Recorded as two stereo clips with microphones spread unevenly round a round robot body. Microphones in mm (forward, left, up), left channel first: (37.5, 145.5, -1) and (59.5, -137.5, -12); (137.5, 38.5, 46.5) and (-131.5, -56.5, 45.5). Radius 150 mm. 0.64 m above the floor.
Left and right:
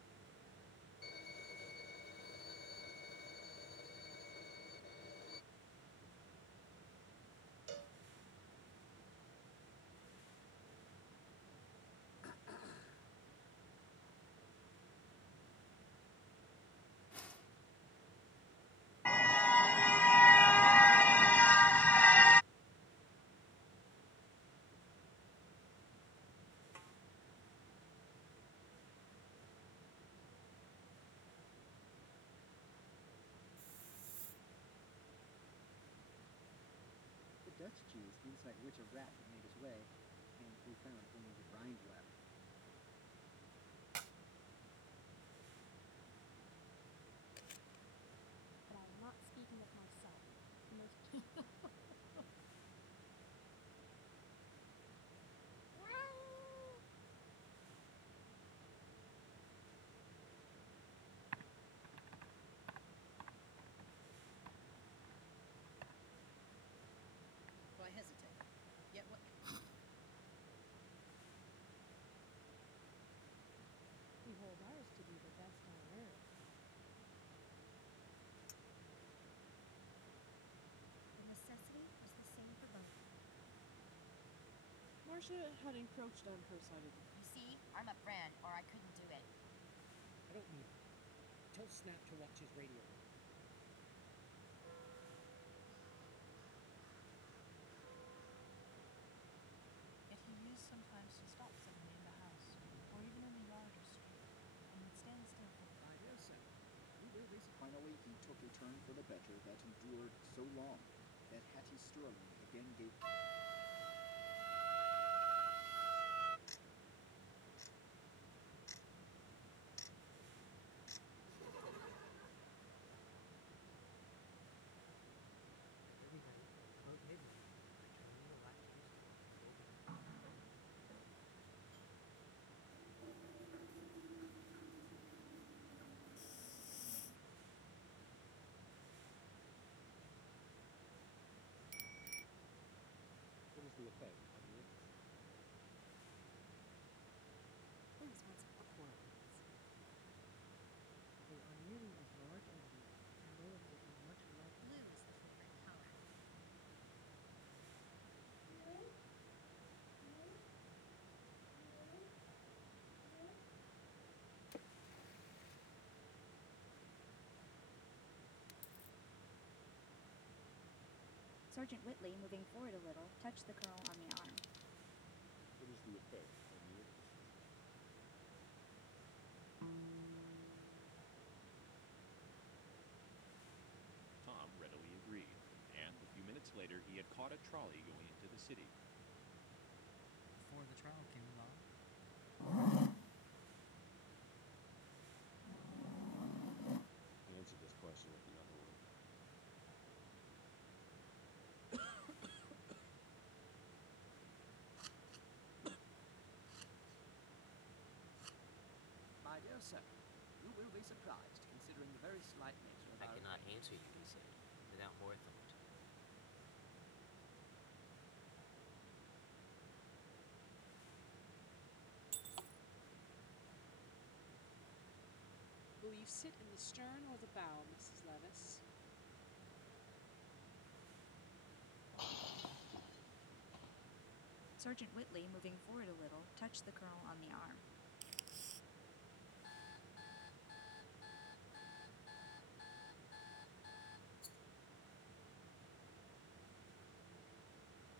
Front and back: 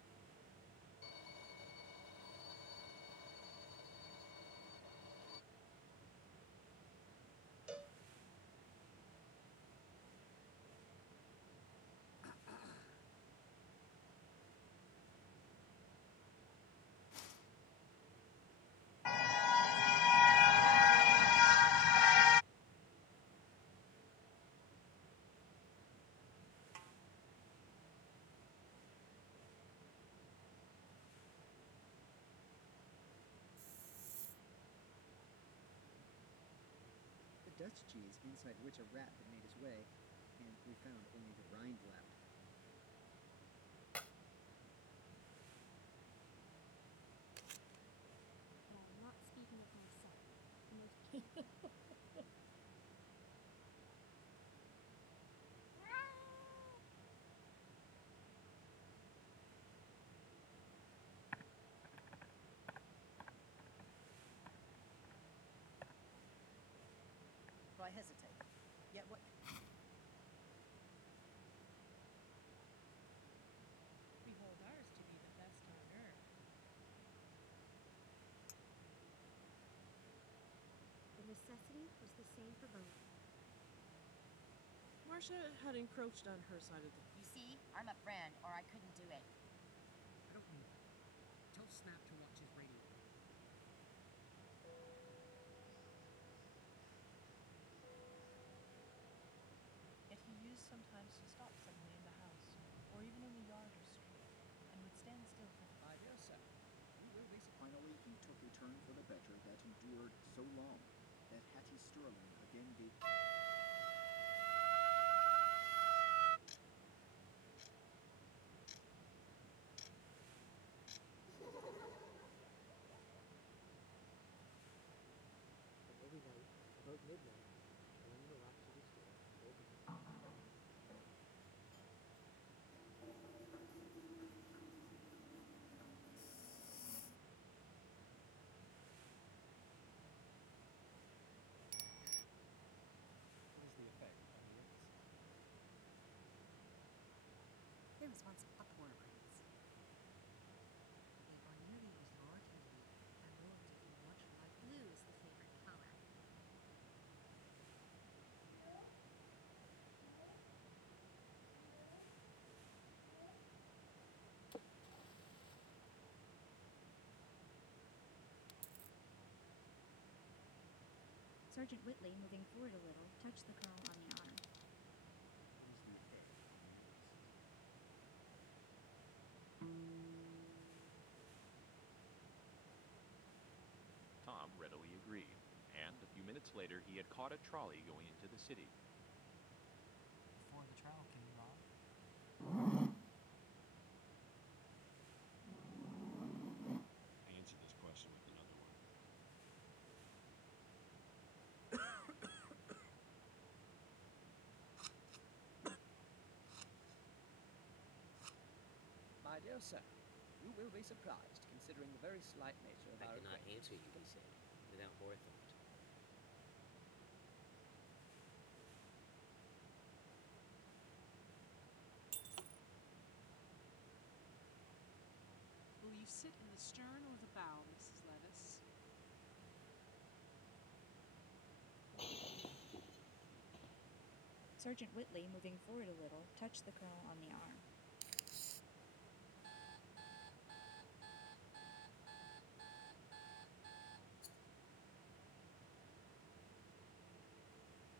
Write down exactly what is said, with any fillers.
Dutch cheese inside which a rat had made his way, and we found only the rind left. But I'm not speaking of myself. The most I hesitate. Yet what? We hold ours to be the best on earth. The necessity is the same for both. Marcia had encroached on her side of the You see, I'm a friend, or I couldn't do it. I don't need it. Tell Snap to watch his radio. Sometimes to stop suddenly in the house, or even in the yard or street, and would stand still for five or seven. Finally, he took a turn for the better that endured so long that Hattie Sterling again gave... Every night, about midnight, turning the latch of his door. The effect on the lips. There was once a popcorn craze. They are nearly as large as you, and relatively much like blue is the favorite color. Sergeant Whitley, moving forward a little, touched the colonel on the arm. What is the effect on the lips? Tom readily agreed, and a few minutes later he had caught a trolley going into the city. Before the trial came along, answer this question with another one. My dear sir, you will be surprised, considering the very slight nature of I our... I cannot answer you, he said, without more thought. Will you sit in the stern or the bow, Missus Levis? Sergeant Whitley, moving forward a little, touched the colonel on the arm.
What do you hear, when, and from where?
1.0 s a violin: 40° left
7.7 s a cowbell: 75° right
12.2 s throat clearing: 50° left
17.1 s a whoosh: 10° left
19.1 s a car horn: 10° left
26.8 s a snare drum: 170° right
33.6 s a hiss: 125° right
37.5 s a man speaking: 165° right
44.0 s a clap: 65° right
47.4 s chewing: 160° left
48.7 s a woman speaking: 65° left
51.0 s a giggle: 130° left
55.7 s a cat meowing: 20° left
61.3 s typing on a keyboard: 65° right
67.8 s a man speaking: 85° right
69.4 s a whoosh: 10° right
74.2 s a woman speaking: 165° right
78.5 s a clink: 60° left
81.2 s a woman speaking: 110° left
85.0 s a woman speaking: 135° right
87.2 s a woman speaking: 110° left
90.3 s a man speaking: 20° right
94.6 s a bell: 45° right
100.1 s a woman speaking: 110° left
105.8 s a man speaking: 135° right
107.6 s a man speaking: 45° left
113.0 s a flute: 130° right
116.5 s ticking: 15° left
121.3 s laughter: 60° right
125.9 s a man speaking: 90° left
129.9 s a running tap: 55° right
136.2 s a hiss: 80° left
141.7 s a bicycle bell: 150° right
143.6 s a man speaking: 175° right
148.0 s a woman speaking: 155° right
151.3 s a woman speaking: 170° right
154.6 s a woman speaking: 105° right
158.5 s a child speaking: 35° left
164.5 s a splash: 80° left
168.6 s a dropped coin: 165° left
171.5 s a woman speaking: 10° left
173.6 s a pop: 25° left
175.6 s a man speaking: 25° left
179.6 s a guitar: 110° right
184.2 s a man speaking: 80° right
190.4 s a man speaking: 45° left
192.4 s a zipper: 105° left
197.3 s a man speaking: 175° left
201.7 s a cough: 95° right
204.8 s scissors: 135° right
209.2 s a man speaking: 110° right
213.0 s a man speaking: 80° left
222.1 s breaking glass: 120° right
225.8 s a woman speaking: 40° left
231.9 s breaking glass: 90° left
234.6 s a woman speaking: 75° left
238.0 s tape being pulled: 155° right
239.4 s an alarm clock: 150° left
244.2 s a rattle: 20° left